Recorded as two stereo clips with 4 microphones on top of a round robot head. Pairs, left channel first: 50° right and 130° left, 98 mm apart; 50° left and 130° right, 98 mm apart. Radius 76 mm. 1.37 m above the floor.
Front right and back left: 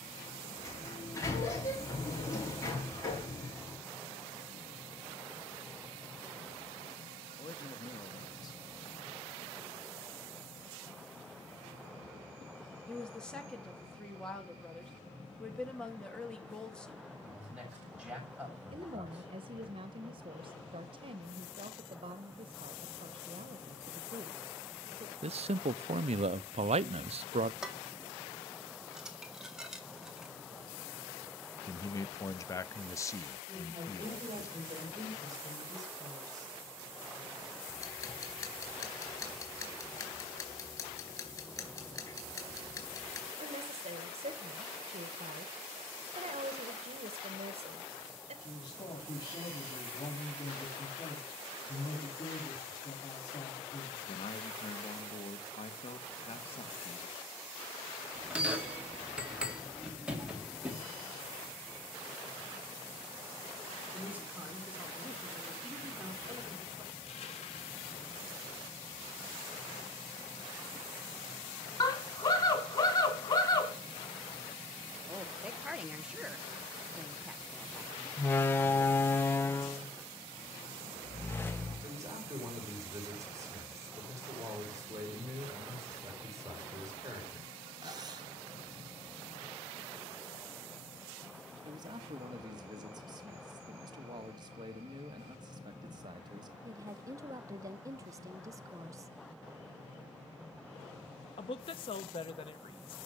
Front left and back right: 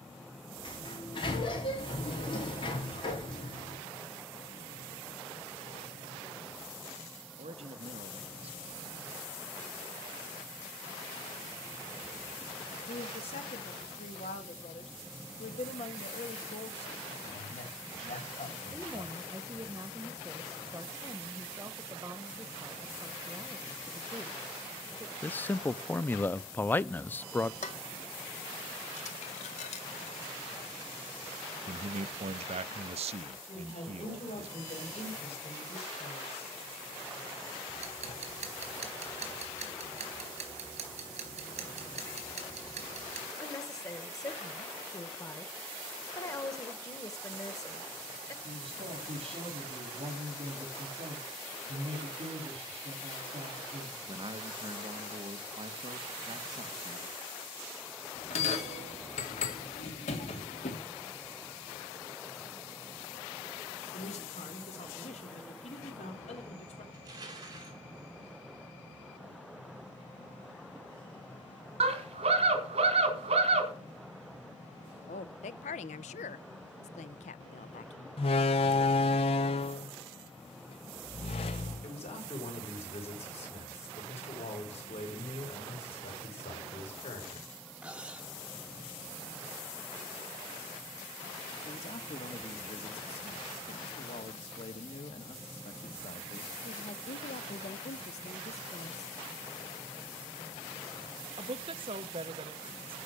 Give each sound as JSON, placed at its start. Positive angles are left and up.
{"t": 0.6, "sound": "a sliding door", "azimuth_deg": 10, "distance_m": 4.0}
{"t": 7.4, "sound": "a man speaking", "azimuth_deg": -105, "distance_m": 0.8}
{"t": 12.9, "sound": "a woman speaking", "azimuth_deg": 30, "distance_m": 2.0}
{"t": 17.2, "sound": "a man speaking", "azimuth_deg": 50, "distance_m": 8.5}
{"t": 18.7, "sound": "a woman speaking", "azimuth_deg": 165, "distance_m": 0.8}
{"t": 25.2, "sound": "a man speaking", "azimuth_deg": 125, "distance_m": 0.5}
{"t": 27.6, "sound": "dishes clattering", "azimuth_deg": 45, "distance_m": 1.7}
{"t": 31.7, "sound": "a man speaking", "azimuth_deg": -110, "distance_m": 0.6}
{"t": 33.5, "sound": "a woman speaking", "azimuth_deg": 75, "distance_m": 6.5}
{"t": 37.7, "sound": "ticking", "azimuth_deg": -110, "distance_m": 3.5}
{"t": 43.4, "sound": "a woman speaking", "azimuth_deg": 110, "distance_m": 1.4}
{"t": 48.4, "sound": "a man speaking", "azimuth_deg": -100, "distance_m": 4.0}
{"t": 54.1, "sound": "a man speaking", "azimuth_deg": -80, "distance_m": 1.7}
{"t": 58.1, "sound": "a bell", "azimuth_deg": 50, "distance_m": 3.0}
{"t": 63.9, "sound": "a man speaking", "azimuth_deg": 55, "distance_m": 4.0}
{"t": 66.9, "sound": "crushing", "azimuth_deg": -75, "distance_m": 3.5}
{"t": 71.8, "sound": "a scream", "azimuth_deg": -100, "distance_m": 4.0}
{"t": 75.1, "sound": "a woman speaking", "azimuth_deg": 45, "distance_m": 0.6}
{"t": 78.2, "sound": "a door slam", "azimuth_deg": 20, "distance_m": 0.5}
{"t": 81.8, "sound": "a man speaking", "azimuth_deg": 70, "distance_m": 7.0}
{"t": 87.8, "sound": "cutlery clinking", "azimuth_deg": 160, "distance_m": 0.5}
{"t": 91.7, "sound": "a man speaking", "azimuth_deg": 80, "distance_m": 1.6}
{"t": 96.6, "sound": "a woman speaking", "azimuth_deg": 70, "distance_m": 0.7}
{"t": 101.4, "sound": "a woman speaking", "azimuth_deg": -90, "distance_m": 0.9}